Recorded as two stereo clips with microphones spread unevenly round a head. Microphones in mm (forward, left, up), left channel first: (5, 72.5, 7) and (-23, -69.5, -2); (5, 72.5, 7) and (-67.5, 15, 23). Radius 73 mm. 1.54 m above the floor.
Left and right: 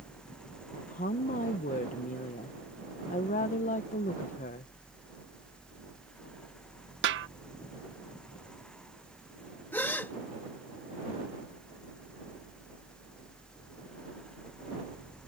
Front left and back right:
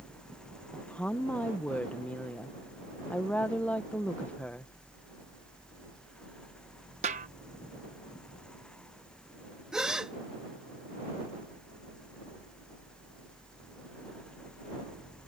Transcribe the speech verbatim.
Upon my word, Amelia, I rather like the look of her.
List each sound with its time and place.
0.7 s a woman speaking: 115° left
7.0 s a snare drum: 105° right
9.7 s a gasp: 145° left